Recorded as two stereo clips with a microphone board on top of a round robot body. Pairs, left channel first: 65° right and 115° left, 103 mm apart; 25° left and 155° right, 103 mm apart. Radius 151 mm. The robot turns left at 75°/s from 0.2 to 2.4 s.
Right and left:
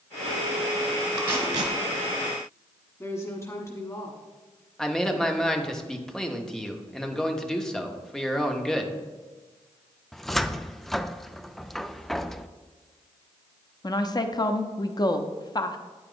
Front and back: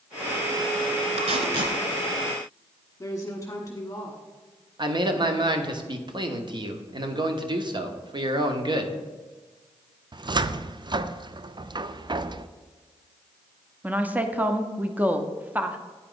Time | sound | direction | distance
1.2 | tape being pulled | 170° right | 1.1 m
3.0 | a woman speaking | 20° right | 1.4 m
4.8 | a man speaking | 150° right | 1.2 m
10.1 | a cupboard door | 155° right | 0.5 m
13.8 | a woman speaking | 90° right | 1.0 m